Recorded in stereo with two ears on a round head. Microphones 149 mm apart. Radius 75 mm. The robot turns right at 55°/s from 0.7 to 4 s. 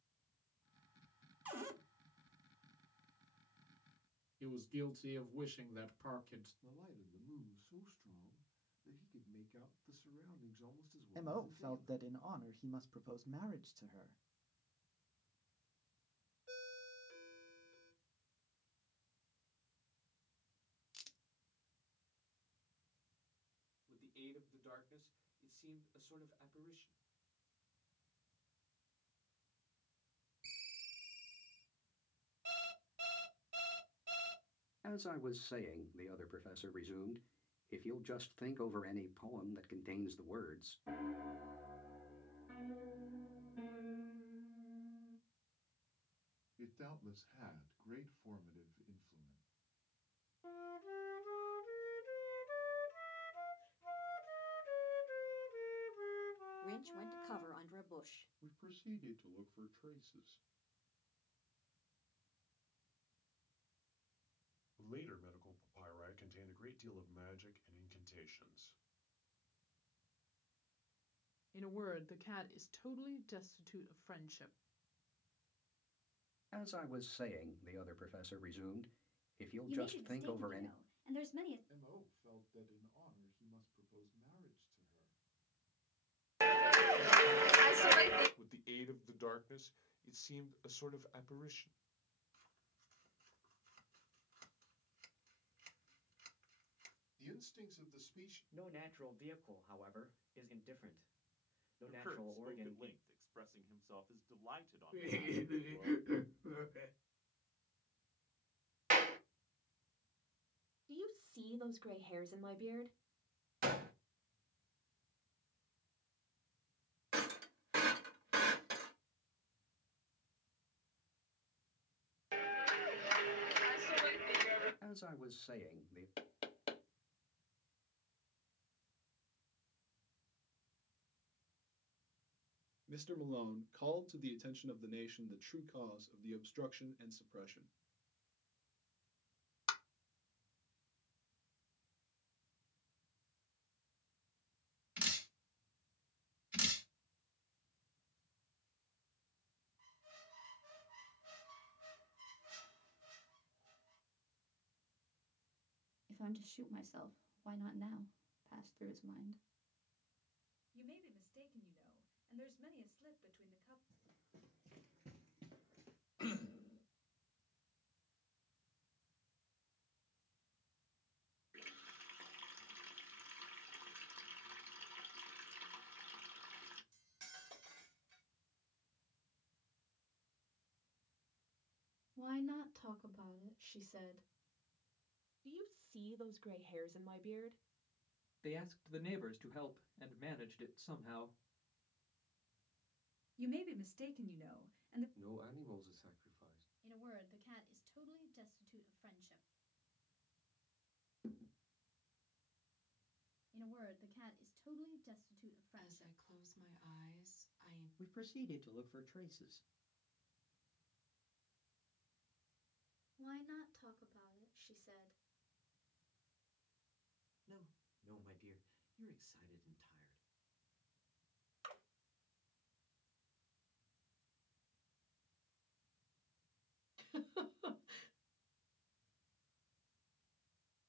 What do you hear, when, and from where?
1.4 s a cupboard door: 10° right (ahead or behind), 0.7 m; by 1.8 s 25° right (ahead or behind), 0.7 m
4.4 s a man speaking: 55° right (ahead or behind), 1.7 m
6.6 s a man speaking: 15° right (ahead or behind), 1.2 m
11.2 s a man speaking: 20° right (ahead or behind), 0.6 m
16.5 s a ringtone: 75° right (ahead or behind), 1.8 m
20.9 s a crack: centre (ahead or behind), 0.6 m
23.9 s a man speaking: 50° right (ahead or behind), 1.6 m
30.4 s a ringtone: 70° right (ahead or behind), 1.7 m
32.5 s an alarm clock: 80° right, 1.9 m
34.8 s a man speaking: 10° left (ahead or behind), 0.6 m
40.9 s a piano: 5° right (ahead or behind), 0.8 m
46.6 s a man speaking: 40° right (ahead or behind), 1.4 m
50.4 s a flute: 15° left (ahead or behind), 0.5 m
56.6 s a woman speaking: 25° left (ahead or behind), 0.6 m
58.4 s a man speaking: 30° right (ahead or behind), 1.0 m
64.8 s a man speaking: 15° left (ahead or behind), 0.9 m
71.5 s a woman speaking: 15° left (ahead or behind), 0.5 m
76.5 s a man speaking: 5° left (ahead or behind), 0.7 m
79.7 s a woman speaking: 35° right (ahead or behind), 1.6 m
81.7 s a man speaking: 40° right (ahead or behind), 1.4 m
86.4 s a clap: 15° right (ahead or behind), 0.6 m
88.4 s a man speaking: 20° left (ahead or behind), 0.6 m
92.3 s scissors: 55° right (ahead or behind), 1.3 m
97.2 s a man speaking: 45° right (ahead or behind), 1.6 m
98.5 s a man speaking: 10° right (ahead or behind), 1.0 m
101.9 s a man speaking: 15° right (ahead or behind), 0.7 m
104.9 s laughter: 65° right (ahead or behind), 1.4 m
108.9 s a clap: 45° right (ahead or behind), 0.8 m
110.9 s a woman speaking: 30° right (ahead or behind), 1.0 m
113.6 s a gunshot: 55° right (ahead or behind), 1.0 m
117.1 s breaking glass: 65° right (ahead or behind), 1.4 m
122.3 s a clap: 45° right (ahead or behind), 0.8 m
124.8 s a man speaking: 5° left (ahead or behind), 0.9 m
126.2 s knocking: 35° left (ahead or behind), 0.7 m
132.9 s a man speaking: 45° right (ahead or behind), 0.7 m
139.7 s tapping: 30° left (ahead or behind), 0.6 m
145.0 s dripping: 10° right (ahead or behind), 1.4 m
149.8 s a squeak: 85° right, 1.0 m
156.1 s a woman speaking: 40° right (ahead or behind), 0.8 m
160.7 s a woman speaking: 65° right (ahead or behind), 1.7 m
163.9 s running footsteps: 45° right (ahead or behind), 1.7 m; by 166.0 s 10° right (ahead or behind), 1.0 m
166.2 s throat clearing: 25° left (ahead or behind), 0.6 m
171.5 s a running tap: 10° right (ahead or behind), 0.8 m
176.9 s cutlery clinking: 80° right, 1.5 m
182.2 s a woman speaking: 50° right (ahead or behind), 1.8 m
185.4 s a woman speaking: 35° right (ahead or behind), 0.5 m
188.4 s a man speaking: 10° left (ahead or behind), 1.0 m
193.4 s a woman speaking: 55° right (ahead or behind), 1.1 m
195.2 s a man speaking: 25° right (ahead or behind), 0.9 m
196.8 s a woman speaking: 45° right (ahead or behind), 1.3 m
201.2 s a thud: 5° right (ahead or behind), 0.5 m
203.5 s a woman speaking: 15° right (ahead or behind), 0.7 m
205.8 s a woman speaking: 55° right (ahead or behind), 2 m
208.0 s a man speaking: 25° left (ahead or behind), 1.0 m
213.2 s a woman speaking: 55° right (ahead or behind), 1.8 m
217.5 s a man speaking: 35° right (ahead or behind), 1.5 m
221.6 s a splash: 35° right (ahead or behind), 1.5 m
227.0 s a giggle: 30° right (ahead or behind), 1.3 m